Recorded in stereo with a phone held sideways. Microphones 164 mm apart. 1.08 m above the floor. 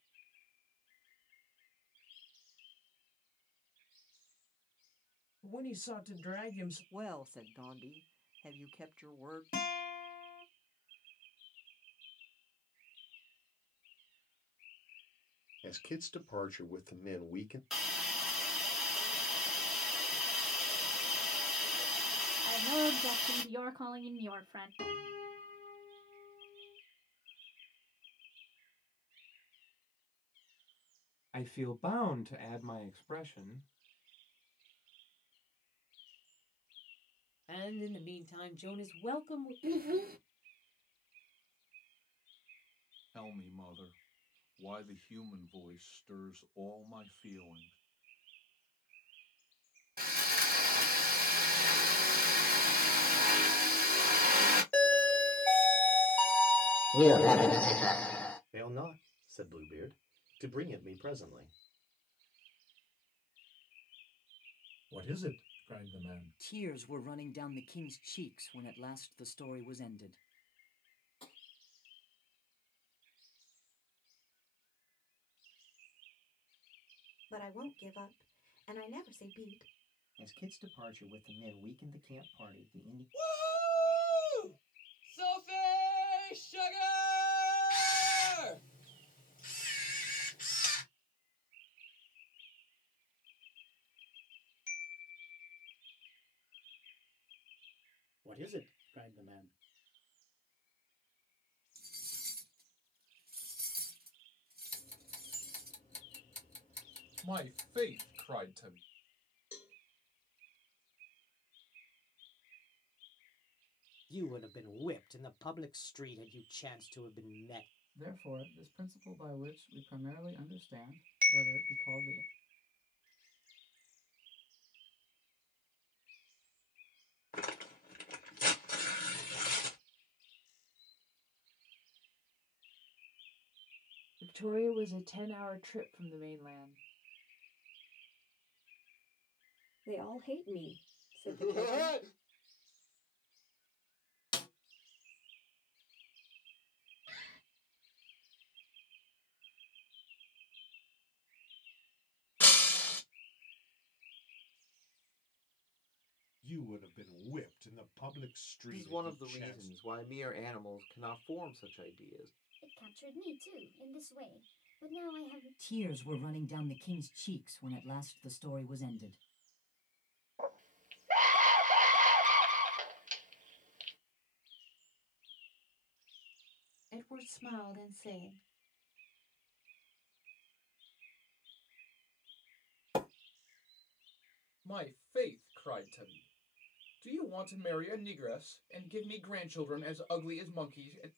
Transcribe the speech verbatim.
When he sought to drag him... Well, said Gondy, have you kept your word? As Kit's departure with the men weakened... I have no objection to your calling in your friend. I feel bound to add my expression. And in the meantime, Joan is welcome. Tell me, Mother, why the human voice stirs all my feeling. You have a visitor. Fail not, said Bluebeard, to bring it me presently. What is it? Cried the man. Tears were running down the king's cheeks when at last the story was ended. But I won't give up, and I never say beat. As Kit's departure with the men weakened the camp party, the Indian... Woo! Sophie! Sugar! What is it? Cried the man. My faith, cried Tubby. You would have been whipped in the public street had you chanced to have been met. Therefore, this principle by which we primarily understand, whether it be called the... Victoria was a ten-hour trip from the mainland. They all hate me, said the cousin. You would have been whipped in the public street. This is one of the reasons why mere animals cannot form such ideas. It captured me, too, in this way. But now I have... Tears were running down the king's cheeks when at last the story was ended. Edward smiled and said, My faith, cried Tubby. Do you want to marry a negress and give me grandchildren as ugly as monkeys and...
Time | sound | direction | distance
5.4 | a woman speaking | 55° left (ahead or behind) | 1.4 m
6.9 | a woman speaking | 5° right (ahead or behind) | 0.5 m
9.5 | a guitar | 65° left (ahead or behind) | 1.2 m
15.6 | a man speaking | 55° left (ahead or behind) | 0.8 m
17.7 | a hiss | 5° right (ahead or behind) | 0.7 m
22.4 | a woman speaking | 25° right (ahead or behind) | 0.6 m
24.8 | a piano | 45° left (ahead or behind) | 1.7 m
31.3 | a man speaking | 50° left (ahead or behind) | 1.5 m
37.5 | a woman speaking | 45° left (ahead or behind) | 0.8 m
39.6 | a child speaking | 65° right (ahead or behind) | 0.5 m
43.1 | a man speaking | 5° left (ahead or behind) | 1.0 m
50.0 | sawing | 60° right (ahead or behind) | 1.0 m
54.7 | a doorbell | 10° left (ahead or behind) | 0.5 m
58.5 | a man speaking | 65° right (ahead or behind) | 0.8 m
64.9 | a man speaking | 35° right (ahead or behind) | 1.3 m
66.4 | a man speaking | 70° left (ahead or behind) | 0.5 m
71.2 | tapping | 35° left (ahead or behind) | 1.4 m
77.3 | a woman speaking | 55° left (ahead or behind) | 1.2 m
80.2 | a man speaking | 30° right (ahead or behind) | 1.5 m
83.1 | a shout | 60° left (ahead or behind) | 1.4 m
87.7 | a camera shutter | 55° left (ahead or behind) | 1.2 m
94.7 | a chime | 50° left (ahead or behind) | 1.3 m
98.2 | a man speaking | 45° right (ahead or behind) | 0.8 m
101.8 | cutlery clinking | 70° right (ahead or behind) | 0.7 m
104.7 | ticking | 45° left (ahead or behind) | 1.2 m
107.2 | a man speaking | 30° right (ahead or behind) | 1.3 m
109.5 | a cowbell | 15° right (ahead or behind) | 1.1 m
114.1 | a man speaking | 25° left (ahead or behind) | 0.6 m
118.0 | a man speaking | 30° right (ahead or behind) | 1.5 m
121.2 | a chime | 55° right (ahead or behind) | 0.9 m
127.3 | tearing paper | 60° left (ahead or behind) | 1.0 m
134.2 | a woman speaking | 30° right (ahead or behind) | 0.6 m
139.9 | a woman speaking | 45° left (ahead or behind) | 1.0 m
141.2 | laughter | 60° left (ahead or behind) | 0.7 m
144.3 | a snare drum | 30° left (ahead or behind) | 0.7 m
147.1 | a bird | 45° right (ahead or behind) | 1.1 m
152.4 | breaking glass | 10° left (ahead or behind) | 0.5 m
156.4 | a man speaking | 55° left (ahead or behind) | 1.1 m
158.7 | a man speaking | 35° left (ahead or behind) | 0.6 m
162.6 | a woman speaking | 40° left (ahead or behind) | 1.3 m
165.6 | a man speaking | 50° left (ahead or behind) | 1.5 m
170.4 | a scream | 50° right (ahead or behind) | 0.6 m
176.9 | a woman speaking | 65° left (ahead or behind) | 1.2 m
182.9 | a splash | 30° right (ahead or behind) | 1.4 m
184.7 | a man speaking | 40° left (ahead or behind) | 0.8 m